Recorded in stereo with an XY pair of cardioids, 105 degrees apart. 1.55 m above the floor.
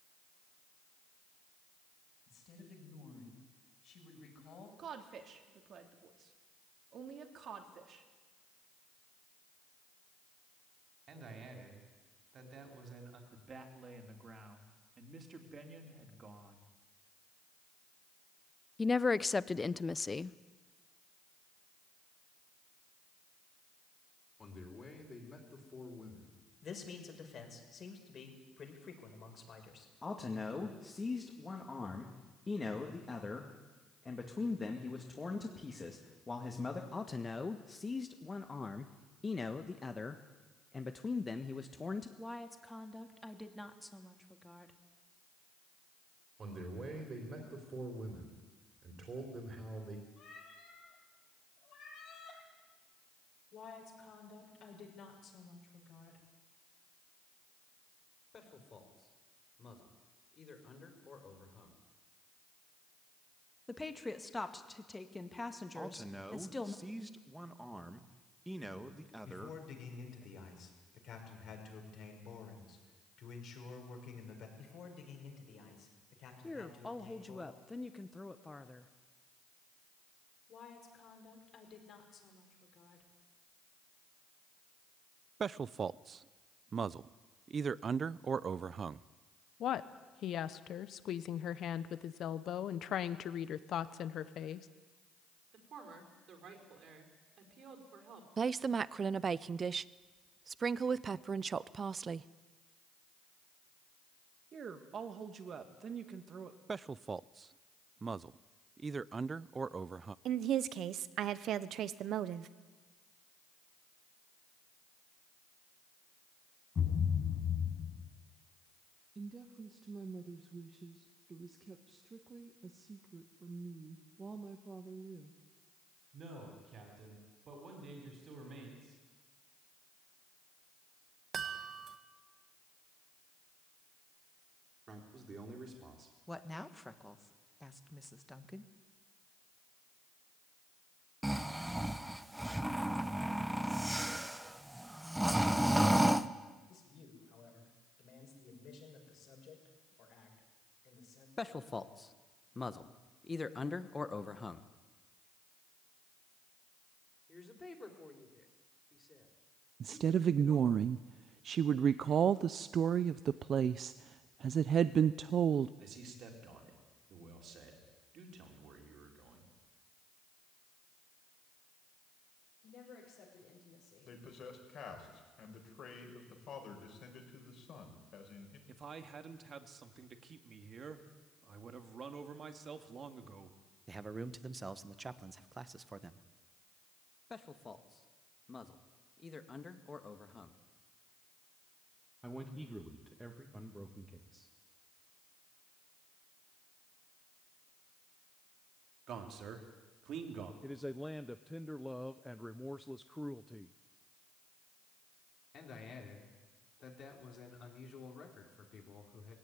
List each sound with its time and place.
2.3 s a woman speaking: 60° left, 7.5 m
4.8 s a woman speaking: 60° right, 3 m
11.1 s a man speaking: 50° right, 4.5 m
13.3 s a man speaking: 40° right, 3.5 m
18.8 s a woman speaking: 20° left, 0.7 m
24.4 s a man speaking: 30° left, 4.5 m
26.6 s a man speaking: 50° left, 5 m
30.0 s a man speaking: 25° left, 2.5 m
36.9 s a man speaking: 25° left, 1.3 m
42.2 s a woman speaking: 5° left, 2.5 m
46.4 s a man speaking: 45° right, 4 m
50.2 s a cat meowing: 60° left, 6.5 m
53.5 s a woman speaking: 60° left, 6.5 m
58.3 s a man speaking: 40° left, 5 m
63.7 s a woman speaking: 15° left, 1.9 m
65.8 s a man speaking: 5° right, 1.8 m
69.2 s a man speaking: 65° left, 6 m
74.6 s a man speaking: 70° left, 6.5 m
76.4 s a woman speaking: 15° left, 1.1 m
80.5 s a woman speaking: 55° left, 5 m
85.4 s a man speaking: 40° right, 0.6 m
89.6 s a woman speaking: 65° left, 1.0 m
95.5 s a woman speaking: 65° right, 5 m
98.4 s a woman speaking: 40° right, 0.6 m
104.5 s a woman speaking: 50° right, 2 m
106.7 s a man speaking: 30° right, 0.5 m
110.2 s a woman speaking: 70° right, 1.0 m
116.8 s a thud: 45° left, 6 m
119.2 s a woman speaking: 30° right, 1.9 m
126.1 s a man speaking: 50° right, 4.5 m
131.3 s a chime: 50° right, 1.6 m
134.9 s a man speaking: 40° right, 3.5 m
136.3 s a woman speaking: 10° left, 1.9 m
141.2 s snoring: 5° right, 1.0 m
146.7 s a man speaking: 65° left, 6.5 m
151.4 s a man speaking: 25° left, 1.4 m
157.3 s a woman speaking: 15° left, 4 m
159.8 s a woman speaking: 55° right, 0.5 m
165.8 s a man speaking: 65° right, 4.5 m
172.6 s a woman speaking: 70° left, 6 m
174.1 s a man speaking: 55° left, 5.5 m
178.7 s a man speaking: 45° right, 2 m
183.9 s a man speaking: 25° right, 1.2 m
187.3 s a man speaking: 30° left, 2 m
192.2 s a man speaking: 10° right, 2 m
199.1 s a man speaking: 70° right, 3 m
200.6 s a man speaking: 5° left, 0.7 m
205.5 s a man speaking: 55° left, 3.5 m